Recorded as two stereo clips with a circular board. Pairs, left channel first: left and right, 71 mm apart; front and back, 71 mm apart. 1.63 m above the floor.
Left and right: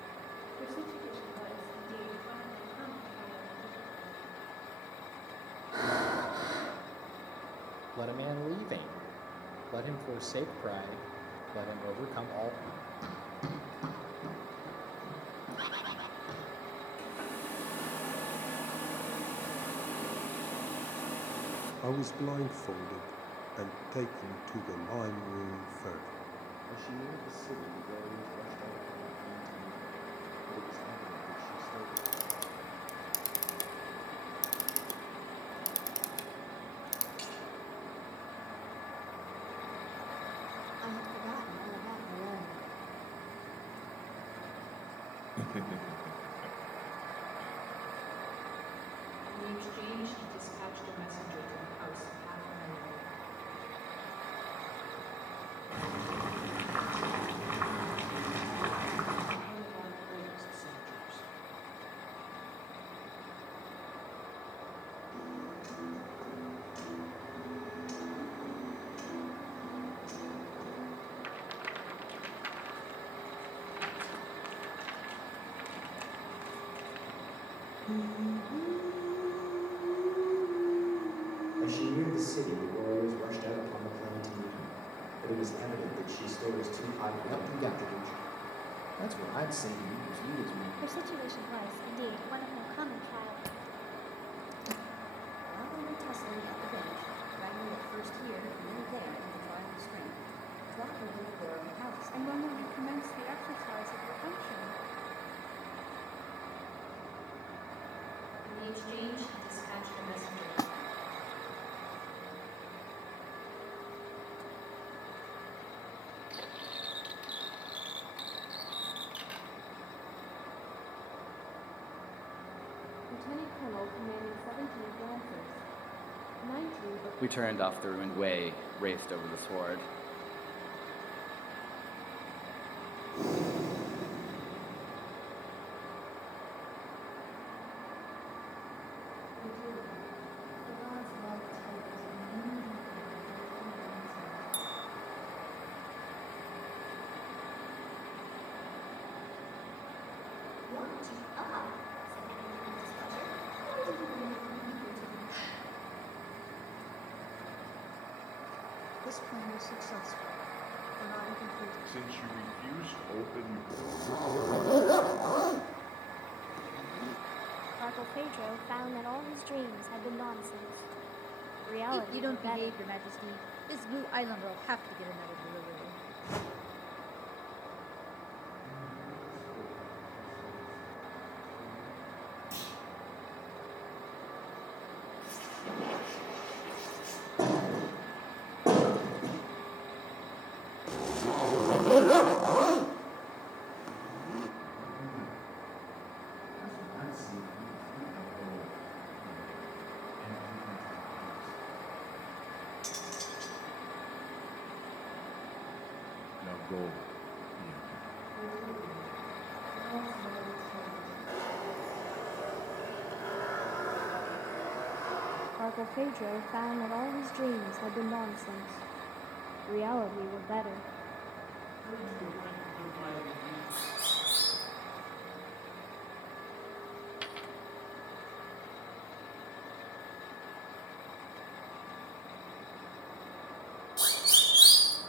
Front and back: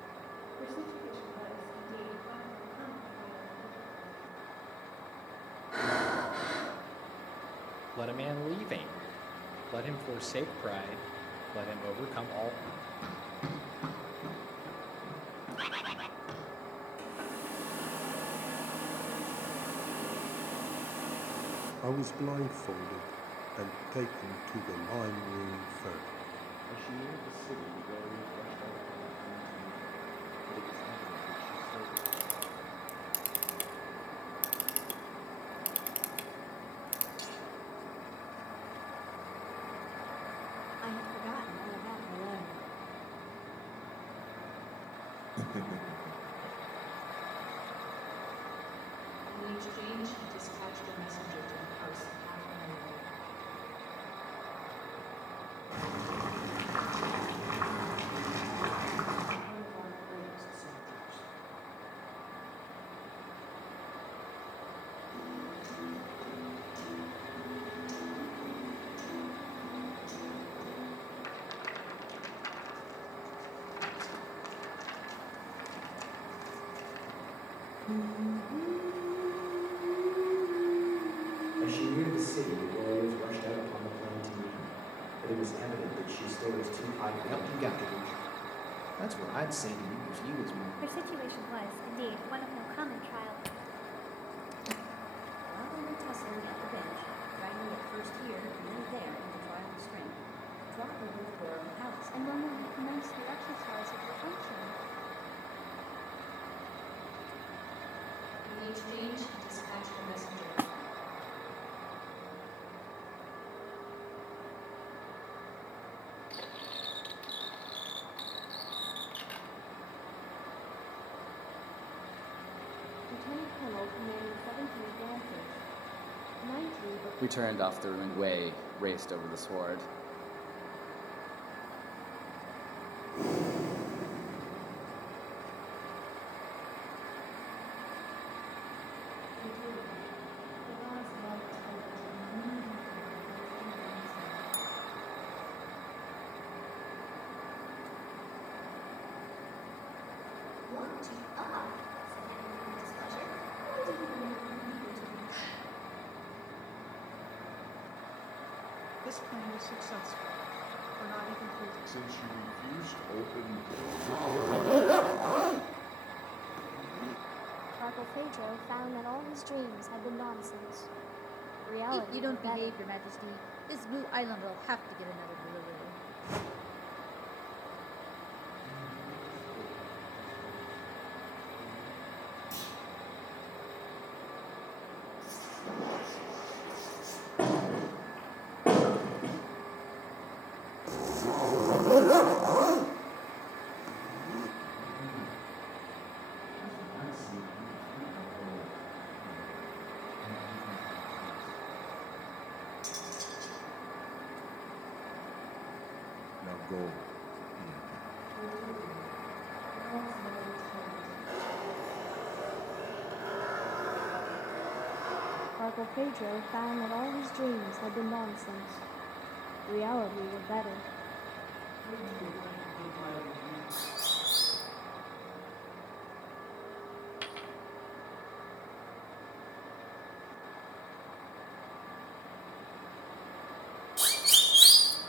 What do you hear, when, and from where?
0.6 s a woman speaking: straight behind, 4.5 m
5.7 s breathing: 75° right, 5 m
8.0 s a man speaking: 90° right, 0.9 m
12.6 s running footsteps: 120° right, 4 m; by 16.4 s 90° right, 5 m
15.6 s a bird: 90° right, 0.6 m
17.0 s a hair dryer: 135° left, 1.3 m
21.8 s a man speaking: 130° left, 0.8 m
26.7 s a man speaking: 70° right, 1.0 m
32.0 s a camera shutter: 115° left, 0.9 m
37.2 s a snare drum: 10° left, 9 m
40.8 s a woman speaking: 65° right, 1.7 m
45.4 s laughter: 160° right, 1.3 m
49.3 s a woman speaking: 155° right, 6 m
55.7 s boiling: 145° right, 2.5 m
59.5 s a woman speaking: 175° left, 3.5 m
65.1 s a piano: 10° left, 6.5 m
71.2 s a rattle: 30° right, 1.3 m
77.9 s singing: 115° left, 1.2 m
81.6 s a man speaking: 125° right, 5 m
87.1 s a man speaking: 90° left, 1.9 m
90.8 s a woman speaking: 120° right, 1.1 m
93.5 s chewing: 80° right, 1.0 m
95.5 s a woman speaking: 130° right, 2 m
102.1 s a woman speaking: 35° right, 0.9 m
108.4 s a woman speaking: 30° left, 7 m
110.6 s a splash: 120° left, 0.5 m
116.3 s cutlery clinking: 40° right, 0.7 m
123.1 s a woman speaking: 45° left, 1.0 m
127.2 s a man speaking: 155° left, 0.7 m
133.1 s breathing: 50° right, 3.5 m
139.4 s a woman speaking: 25° right, 8.5 m
144.5 s a bell: 25° right, 0.5 m
150.6 s a woman speaking: 150° right, 6 m
155.3 s a gasp: 40° right, 8.5 m
159.1 s a woman speaking: 105° left, 1.1 m
161.9 s a man speaking: 20° right, 1.5 m
163.7 s a zipper: 105° left, 0.7 m
167.8 s a woman speaking: 150° right, 0.5 m
171.9 s a woman speaking: 140° right, 0.5 m
176.2 s a whoosh: 135° left, 1.4 m
178.6 s a man speaking: 20° right, 9 m
182.5 s a clunk: 35° right, 8.5 m
185.2 s a squeak: 15° left, 9.5 m
187.4 s a thud: 65° right, 5.5 m
190.9 s a zipper: 165° left, 0.8 m
194.6 s a man speaking: 10° right, 10 m
198.1 s a man speaking: 10° right, 7.5 m
202.8 s cutlery clinking: 175° left, 4.5 m
206.4 s a man speaking: 150° left, 0.8 m
208.3 s a woman speaking: 30° right, 7 m
211.3 s a zipper: 140° left, 3 m
215.6 s a woman speaking: 40° right, 0.5 m
221.8 s a man speaking: 15° right, 9 m
223.7 s a siren: 30° left, 7.5 m
227.2 s a dropped coin: 145° right, 1.1 m
234.0 s a siren: 90° left, 4.5 m